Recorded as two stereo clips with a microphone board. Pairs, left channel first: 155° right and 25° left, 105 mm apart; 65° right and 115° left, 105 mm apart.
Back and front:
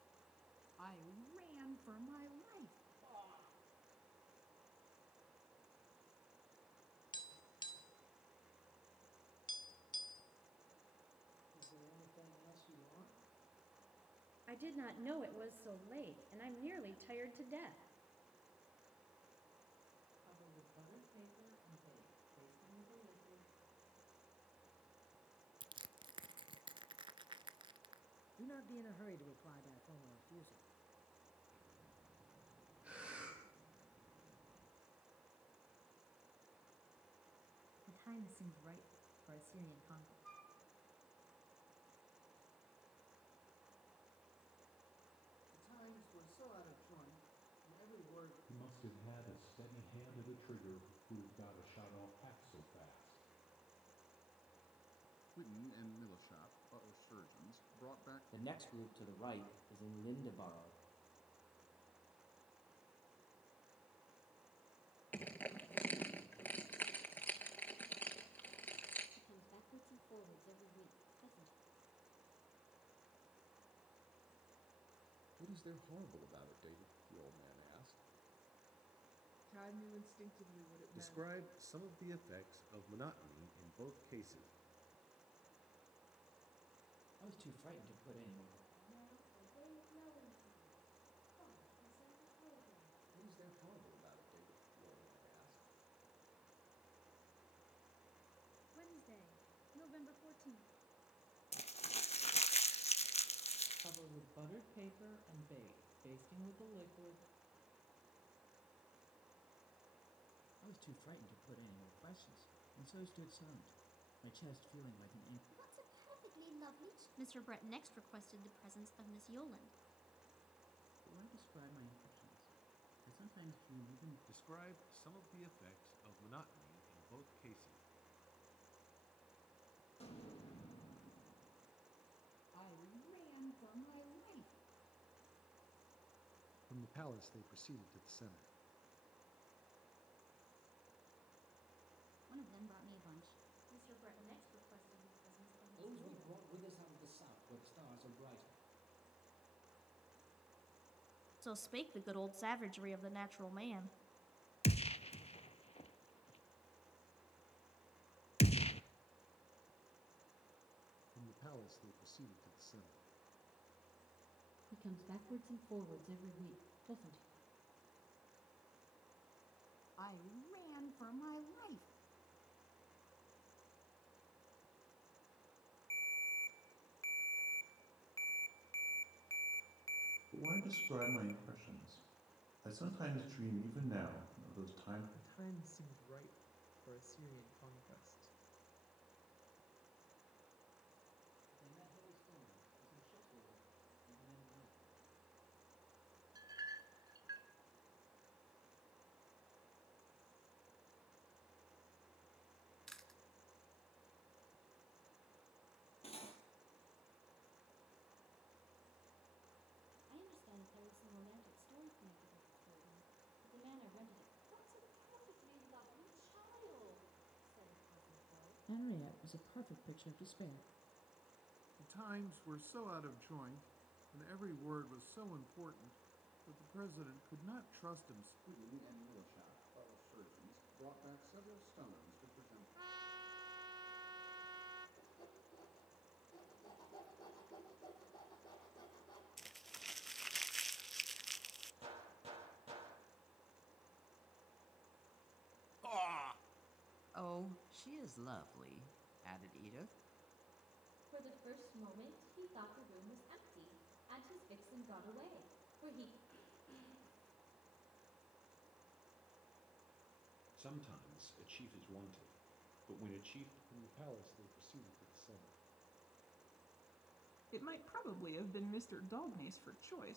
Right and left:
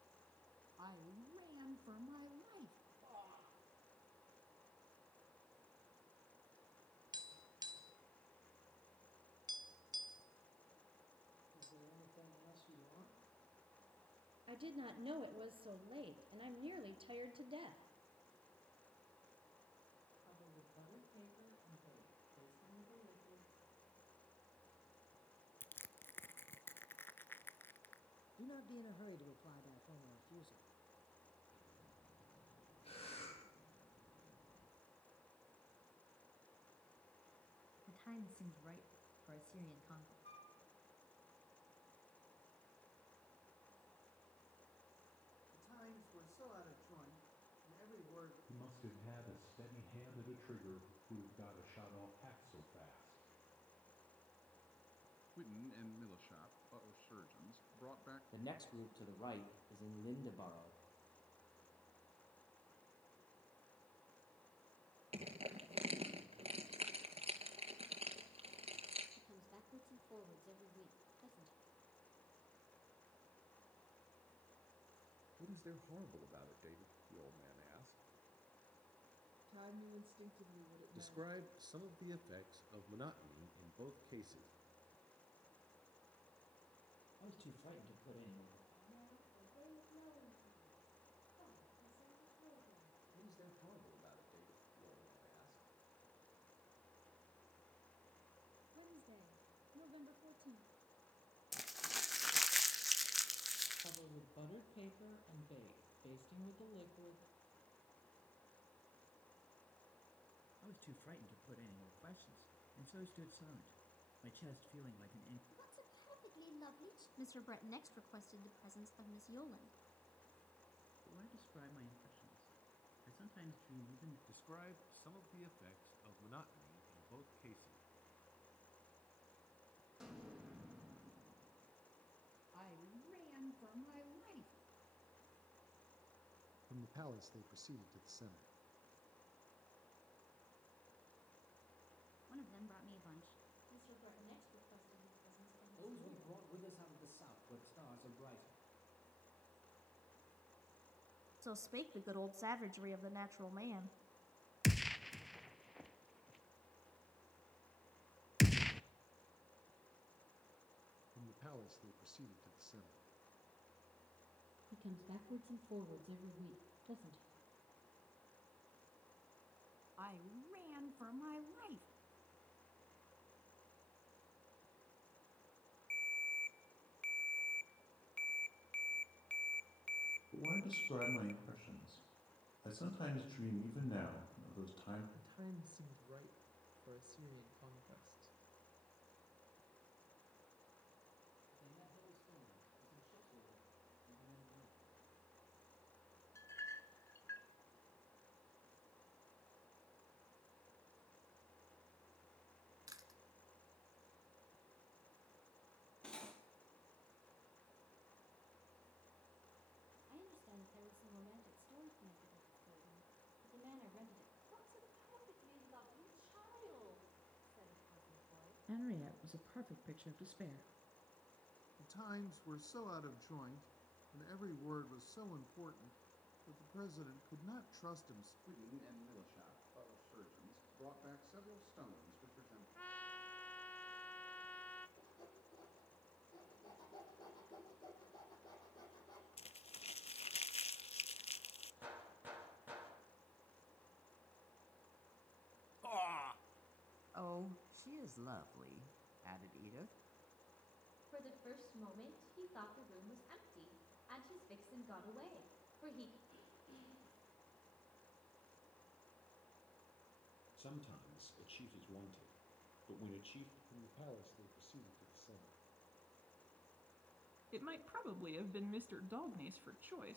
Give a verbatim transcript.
I ran for my life. Oh. Is there anything else you want? I did not know it was so late, and I'm nearly tired to death. Cover with buttered paper and bake. Place them with the liquid. Do not be in a hurry to reply by formal refusal. The time seemed ripe for a Syrian conquest. The times were so out of joint, and every word... He must have had a steady hand of the trigger who got a shot off half so fast. Whitten and Millishap, Butler surgeons, brought back... The next group to the right is in Lindeborough. She comes backwards and forwards every week, present. What is there horrible about it, David? The old man asked. I knew instinctively what it meant. Describe some of the effects of monotony in both cases. I was too frightened to put in more. What is there horrible about it, David? The old man asked. Wednesday, November fourteenth. Cover with buttered paper and bake, basting with the liquid. I was too frightened to put in more questions, and so stood silent, my chest feeling like an ache. What's a perfectly lovely... Mister Brett next requested the presence of Miss Yolen. Do I describe my impressions? I sometimes dream even... Describe some of the effects of monotony in both cases. I ran for my life. From the palace, they proceeded to the center. One of them brought me a bunch. Mister Brett next requested the presence of... Those we brought with us out of the south, where the stars are brighter. So spake the good old savagery of the natural man. From the palace, they proceeded to the center. He comes backwards and forwards every week, present. I ran for my life. But why describe my impressions? I sometimes dream even now of those times. The time seemed ripe for a Syrian conquest. And that whole thing, you can shuffle it even in the night. I understand carried some romantic story from the building, but the man I rented it. That's a perfectly lovely child, said a pleasant voice. Henriette was a perfect picture of despair. The times were so out of joint, and every word was so important, that the president could not trust him. Whitten and Millishap, fellow surgeons, brought back several stones to present. Ah! Oh, she is lovely, added Edith. For the first moment, he thought the room was empty, and his vixen got away, for he... Sometimes a chief is wanted, but when a chief from the palace, they proceeded to the center. It might probably have been Mister Daubney's for choice,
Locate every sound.
0.8 s a woman speaking: 120° left, 1.4 m; by 2.8 s 75° left, 2 m
3.0 s a man speaking: 70° left, 5 m
7.1 s tapping: 160° left, 1.2 m
11.5 s a man speaking: 105° right, 7 m
14.5 s a woman speaking: 90° left, 3 m
20.3 s a woman speaking: 25° right, 9 m
25.6 s crushing: straight ahead, 0.7 m
28.4 s a man speaking: 90° right, 1.7 m
31.5 s breathing: 55° right, 5.5 m
37.9 s a woman speaking: straight ahead, 1.8 m
40.2 s a flute: 75° right, 2.5 m
45.5 s a man speaking: 125° right, 8 m
48.5 s a man speaking: 130° right, 4.5 m
55.4 s a man speaking: 135° right, 1.3 m
58.3 s a man speaking: 115° right, 4 m
65.1 s crushing: 130° left, 3 m
69.2 s a woman speaking: 160° right, 4.5 m
75.4 s a man speaking: 50° left, 2 m
79.5 s a woman speaking: 100° left, 2.5 m
81.0 s a man speaking: 75° left, 2 m
87.2 s a man speaking: 70° right, 6 m
88.7 s a woman speaking: 95° right, 9 m
93.1 s a man speaking: 15° right, 8.5 m
98.8 s a woman speaking: 125° left, 2.5 m
101.5 s crumpling: 160° right, 1.4 m
103.8 s a woman speaking: 45° right, 4 m
110.6 s a man speaking: 130° right, 2 m
115.5 s a woman speaking: 25° right, 2.5 m
117.2 s a woman speaking: 75° right, 1.3 m
121.0 s a man speaking: 10° left, 1.8 m
124.3 s a man speaking: 100° right, 1.3 m
130.0 s an explosion: 160° right, 6 m
132.5 s a woman speaking: 155° right, 3.5 m
136.7 s a man speaking: 130° left, 1.2 m
142.3 s a woman speaking: straight ahead, 2 m
143.7 s a woman speaking: 45° right, 8 m
145.8 s a man speaking: straight ahead, 5.5 m
151.4 s a woman speaking: 110° left, 1.4 m
154.6 s a gunshot: 155° right, 0.5 m
161.2 s a man speaking: 165° right, 1.8 m
164.7 s a woman speaking: 85° left, 4 m
170.0 s a woman speaking: 170° left, 1.2 m
175.9 s a ringtone: 140° right, 0.9 m
180.3 s a man speaking: 30° right, 6.5 m
185.1 s a woman speaking: 150° left, 3 m
191.5 s a man speaking: 55° right, 8.5 m
196.3 s a clink: 15° right, 1.5 m
202.9 s chewing: 120° left, 1.6 m
206.0 s cutlery clinking: 150° right, 3 m
210.1 s a woman speaking: 40° left, 5.5 m
214.4 s a woman speaking: 40° left, 9.5 m
218.7 s a woman speaking: 170° right, 1.9 m
221.8 s a man speaking: 35° right, 1.5 m
228.5 s a man speaking: 35° left, 7.5 m
232.8 s a trumpet: straight ahead, 1.1 m
235.0 s sawing: 110° right, 9 m
239.4 s crumpling: 70° right, 0.6 m
241.8 s a gunshot: 40° left, 7.5 m
245.8 s a man speaking: 85° right, 1.0 m
247.1 s a woman speaking: 110° left, 1.1 m
251.1 s a woman speaking: 15° left, 9.5 m
256.3 s throat clearing: 80° right, 8.5 m
260.6 s a man speaking: 55° right, 4.5 m
263.7 s a man speaking: 55° right, 3.5 m
267.5 s a woman speaking: 170° left, 1.4 m